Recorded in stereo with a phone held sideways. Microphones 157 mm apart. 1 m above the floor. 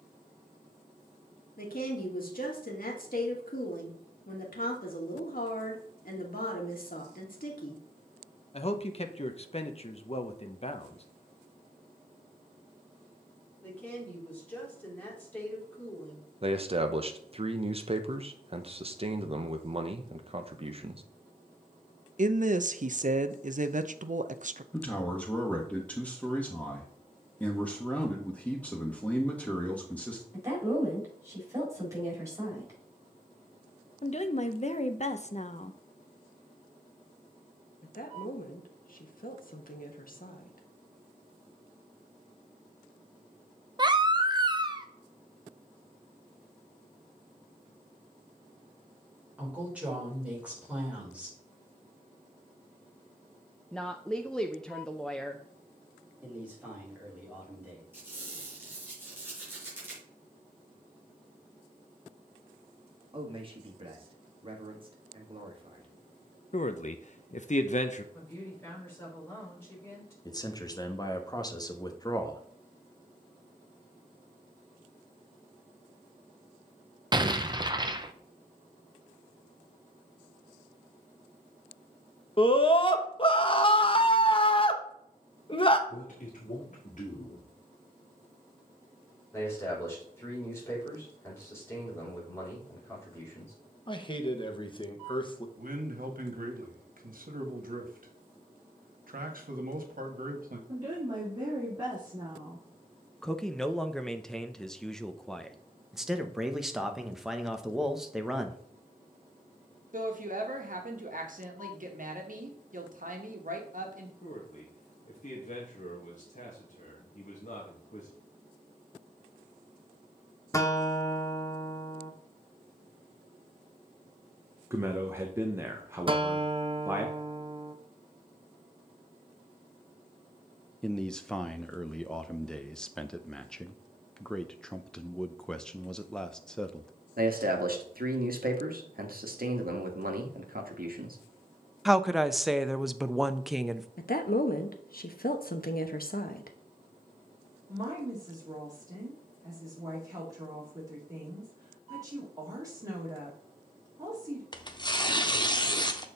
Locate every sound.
1.6 s a woman speaking: 70° left (ahead or behind), 2 m
8.5 s a man speaking: 45° left (ahead or behind), 0.7 m
13.6 s a woman speaking: 10° left (ahead or behind), 3.5 m
16.4 s a man speaking: 40° right (ahead or behind), 0.8 m
22.2 s a woman speaking: 55° right (ahead or behind), 0.6 m
24.7 s a man speaking: 10° left (ahead or behind), 1.1 m
30.3 s a woman speaking: 20° right (ahead or behind), 4 m
34.0 s a woman speaking: 50° left (ahead or behind), 0.7 m
37.8 s a woman speaking: 70° left (ahead or behind), 1.4 m
43.8 s a baby crying: 30° right (ahead or behind), 0.6 m
49.4 s a woman speaking: 10° right (ahead or behind), 3.5 m
53.7 s a woman speaking: 5° left (ahead or behind), 0.5 m
56.2 s a man speaking: 10° right (ahead or behind), 3.5 m
57.9 s a squeak: 15° right (ahead or behind), 4 m
63.1 s a man speaking: 35° right (ahead or behind), 1.9 m
66.5 s a man speaking: 55° left (ahead or behind), 0.5 m
68.1 s a woman speaking: 15° left (ahead or behind), 4.5 m
70.2 s a man speaking: 25° left (ahead or behind), 1.1 m
77.1 s an explosion: 30° right (ahead or behind), 0.6 m
82.4 s a scream: 35° left (ahead or behind), 1.0 m
85.9 s a man speaking: 55° left (ahead or behind), 2 m
89.3 s a man speaking: 15° left (ahead or behind), 4 m
93.9 s a man speaking: 35° left (ahead or behind), 0.9 m
95.6 s a man speaking: 65° right (ahead or behind), 1.7 m
100.7 s a woman speaking: 25° right (ahead or behind), 2.5 m
103.2 s a man speaking: 5° left (ahead or behind), 0.6 m
105.9 s a man speaking: centre (ahead or behind), 0.9 m
109.9 s a woman speaking: 60° right (ahead or behind), 1.6 m
114.2 s a man speaking: 55° left (ahead or behind), 1.5 m
120.5 s a guitar: 20° left (ahead or behind), 0.8 m
124.7 s a man speaking: 15° right (ahead or behind), 0.8 m
126.1 s a guitar: 35° right (ahead or behind), 0.7 m
130.8 s a man speaking: 5° left (ahead or behind), 0.5 m
137.2 s a man speaking: 75° right (ahead or behind), 1.4 m
141.8 s a woman speaking: centre (ahead or behind), 0.5 m
144.0 s a woman speaking: 75° left (ahead or behind), 0.9 m
147.7 s a woman speaking: 20° right (ahead or behind), 2 m
154.5 s tearing paper: 30° left (ahead or behind), 0.6 m